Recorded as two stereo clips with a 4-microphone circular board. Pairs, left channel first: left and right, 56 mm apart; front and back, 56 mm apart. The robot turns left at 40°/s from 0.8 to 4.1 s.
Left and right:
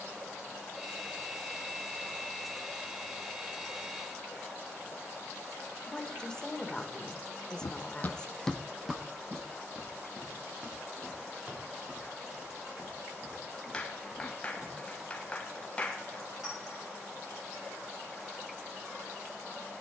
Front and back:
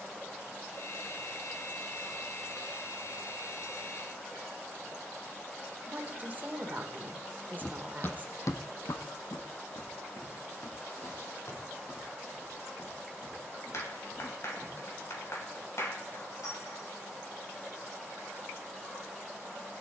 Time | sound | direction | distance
5.9 | a woman speaking | 155° left | 1.7 m
7.6 | running footsteps | 80° left | 0.8 m
13.7 | a clap | 20° left | 2.5 m
16.4 | a clink | 10° right | 9 m